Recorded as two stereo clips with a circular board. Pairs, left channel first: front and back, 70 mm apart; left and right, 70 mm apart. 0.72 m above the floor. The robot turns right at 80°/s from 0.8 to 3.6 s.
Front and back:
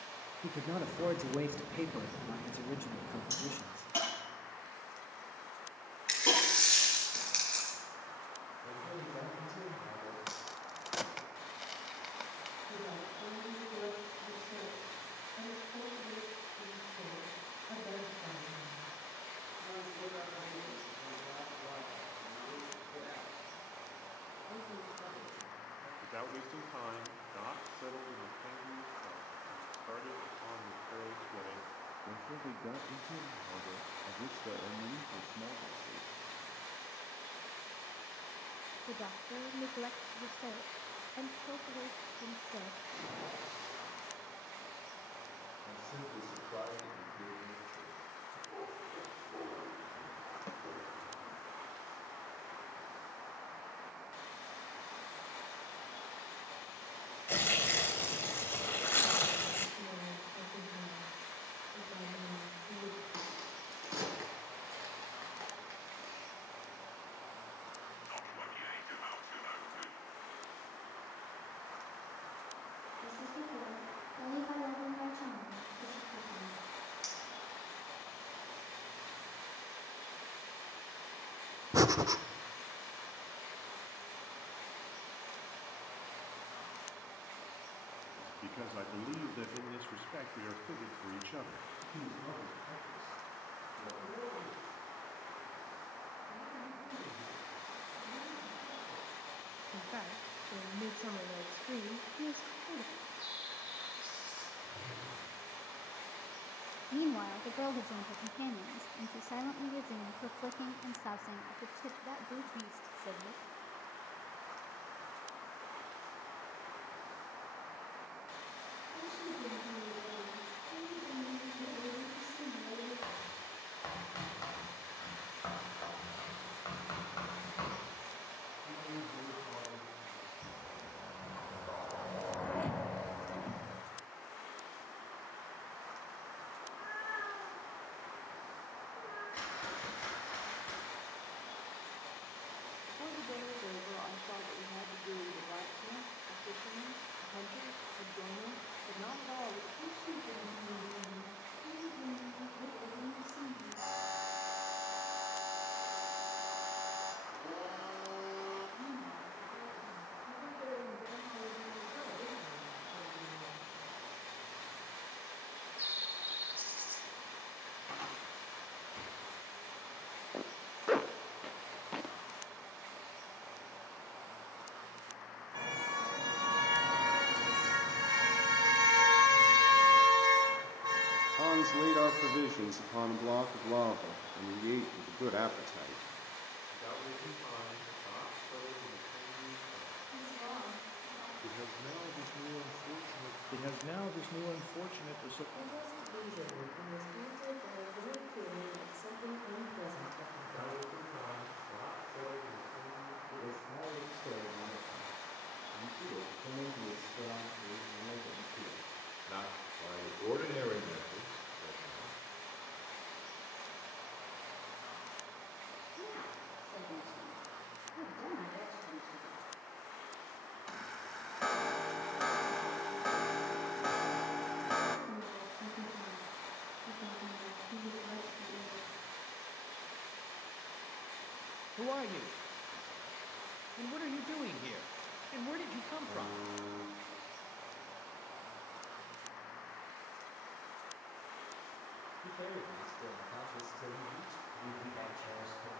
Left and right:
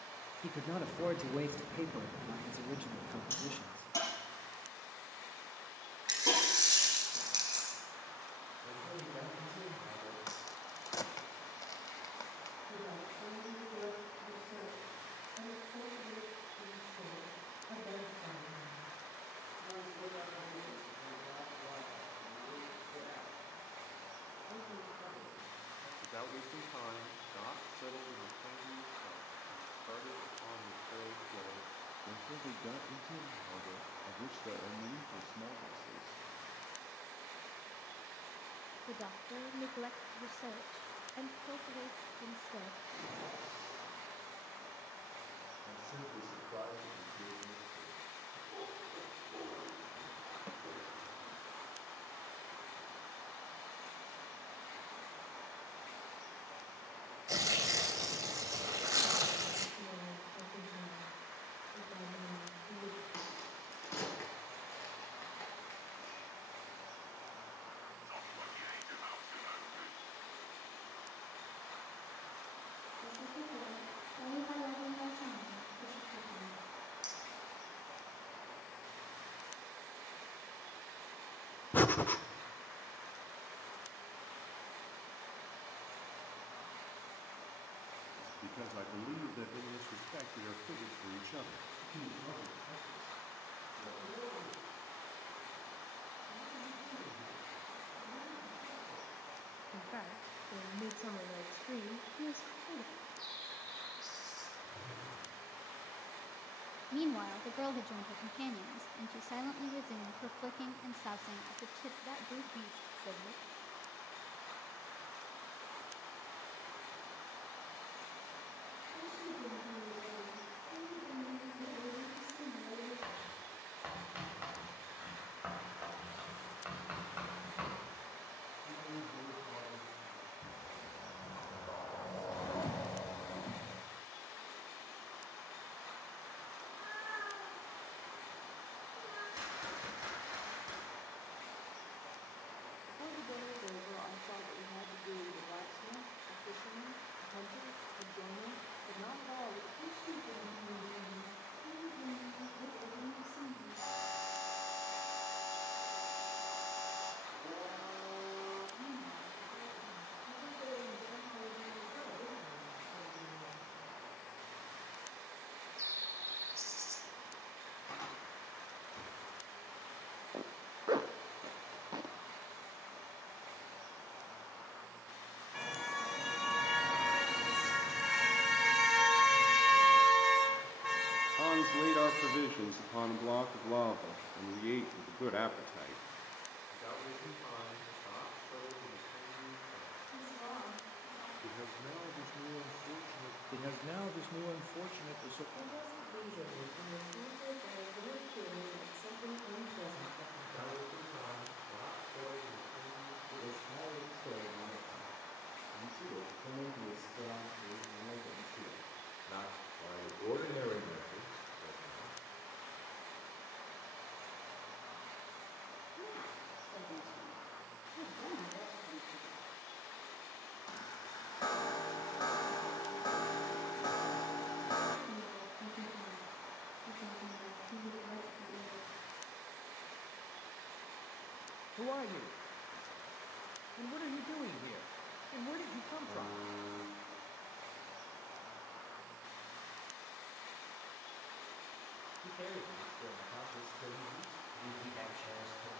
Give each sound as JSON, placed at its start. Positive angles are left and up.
{"t": 0.4, "sound": "a man speaking", "azimuth_deg": 170, "distance_m": 0.9}
{"t": 3.3, "sound": "a crack", "azimuth_deg": 35, "distance_m": 8.0}
{"t": 6.1, "sound": "a dropped coin", "azimuth_deg": -75, "distance_m": 3.5}
{"t": 8.6, "sound": "a man speaking", "azimuth_deg": -40, "distance_m": 4.0}
{"t": 10.3, "sound": "a crack", "azimuth_deg": 95, "distance_m": 0.8}
{"t": 12.7, "sound": "a woman speaking", "azimuth_deg": -85, "distance_m": 4.5}
{"t": 19.6, "sound": "a man speaking", "azimuth_deg": -100, "distance_m": 8.5}
{"t": 26.0, "sound": "a man speaking", "azimuth_deg": 110, "distance_m": 1.3}
{"t": 32.1, "sound": "a man speaking", "azimuth_deg": -165, "distance_m": 0.9}
{"t": 38.9, "sound": "a woman speaking", "azimuth_deg": 0, "distance_m": 0.5}
{"t": 42.8, "sound": "a splash", "azimuth_deg": -95, "distance_m": 9.5}
{"t": 45.6, "sound": "a man speaking", "azimuth_deg": -80, "distance_m": 3.5}
{"t": 48.5, "sound": "a cat meowing", "azimuth_deg": -85, "distance_m": 9.0}
{"t": 50.5, "sound": "a snare drum", "azimuth_deg": -35, "distance_m": 0.6}
{"t": 57.3, "sound": "tearing paper", "azimuth_deg": -55, "distance_m": 1.2}
{"t": 59.8, "sound": "a woman speaking", "azimuth_deg": 150, "distance_m": 4.0}
{"t": 63.1, "sound": "a crack", "azimuth_deg": 135, "distance_m": 3.5}
{"t": 68.1, "sound": "whispering", "azimuth_deg": -50, "distance_m": 1.1}
{"t": 73.0, "sound": "a woman speaking", "azimuth_deg": 45, "distance_m": 7.0}
{"t": 77.0, "sound": "a clink", "azimuth_deg": -85, "distance_m": 3.5}
{"t": 81.7, "sound": "breathing", "azimuth_deg": 150, "distance_m": 0.6}
{"t": 88.1, "sound": "a man speaking", "azimuth_deg": -120, "distance_m": 1.3}
{"t": 91.8, "sound": "a man speaking", "azimuth_deg": -65, "distance_m": 6.0}
{"t": 94.0, "sound": "a man speaking", "azimuth_deg": -60, "distance_m": 7.0}
{"t": 99.7, "sound": "a woman speaking", "azimuth_deg": 130, "distance_m": 1.1}
{"t": 102.9, "sound": "a bird", "azimuth_deg": -110, "distance_m": 2.5}
{"t": 104.6, "sound": "a whoosh", "azimuth_deg": 180, "distance_m": 2.0}
{"t": 106.9, "sound": "a woman speaking", "azimuth_deg": 0, "distance_m": 0.5}
{"t": 112.0, "sound": "a woman speaking", "azimuth_deg": 150, "distance_m": 1.0}
{"t": 118.9, "sound": "a woman speaking", "azimuth_deg": -90, "distance_m": 8.5}
{"t": 123.0, "sound": "writing", "azimuth_deg": -35, "distance_m": 4.0}
{"t": 128.7, "sound": "a man speaking", "azimuth_deg": 55, "distance_m": 6.5}
{"t": 130.4, "sound": "a whoosh", "azimuth_deg": 65, "distance_m": 1.3}
{"t": 136.5, "sound": "a cat meowing", "azimuth_deg": -50, "distance_m": 6.5}
{"t": 139.3, "sound": "a whoosh", "azimuth_deg": -65, "distance_m": 5.5}
{"t": 142.9, "sound": "a woman speaking", "azimuth_deg": 65, "distance_m": 1.5}
{"t": 149.8, "sound": "a woman speaking", "azimuth_deg": 105, "distance_m": 6.0}
{"t": 153.8, "sound": "a buzzer", "azimuth_deg": 125, "distance_m": 3.5}
{"t": 157.2, "sound": "a blender", "azimuth_deg": -105, "distance_m": 9.5}
{"t": 158.7, "sound": "a woman speaking", "azimuth_deg": -80, "distance_m": 6.0}
{"t": 160.2, "sound": "a woman speaking", "azimuth_deg": 90, "distance_m": 3.0}
{"t": 165.8, "sound": "a bird", "azimuth_deg": -125, "distance_m": 0.6}
{"t": 167.9, "sound": "a cupboard door", "azimuth_deg": 125, "distance_m": 6.0}
{"t": 170.3, "sound": "a zipper", "azimuth_deg": -90, "distance_m": 0.5}
{"t": 175.5, "sound": "a car horn", "azimuth_deg": -175, "distance_m": 2.5}
{"t": 181.4, "sound": "a man speaking", "azimuth_deg": 155, "distance_m": 1.1}
{"t": 186.7, "sound": "a man speaking", "azimuth_deg": 35, "distance_m": 4.0}
{"t": 190.1, "sound": "a woman speaking", "azimuth_deg": 135, "distance_m": 4.5}
{"t": 191.4, "sound": "a man speaking", "azimuth_deg": -135, "distance_m": 1.4}
{"t": 193.5, "sound": "a man speaking", "azimuth_deg": -50, "distance_m": 1.0}
{"t": 195.6, "sound": "a woman speaking", "azimuth_deg": -145, "distance_m": 3.0}
{"t": 200.4, "sound": "a man speaking", "azimuth_deg": -130, "distance_m": 3.0}
{"t": 203.3, "sound": "a man speaking", "azimuth_deg": 15, "distance_m": 2.5}
{"t": 209.3, "sound": "a man speaking", "azimuth_deg": 80, "distance_m": 2.5}
{"t": 216.0, "sound": "a woman speaking", "azimuth_deg": 55, "distance_m": 7.5}
{"t": 220.7, "sound": "a chime", "azimuth_deg": 85, "distance_m": 1.3}
{"t": 225.1, "sound": "a woman speaking", "azimuth_deg": 110, "distance_m": 6.5}
{"t": 231.8, "sound": "a man speaking", "azimuth_deg": 80, "distance_m": 0.8}
{"t": 236.1, "sound": "typing on a keyboard", "azimuth_deg": -170, "distance_m": 1.4}
{"t": 242.2, "sound": "a man speaking", "azimuth_deg": 15, "distance_m": 2.5}
{"t": 244.6, "sound": "a man speaking", "azimuth_deg": 0, "distance_m": 5.0}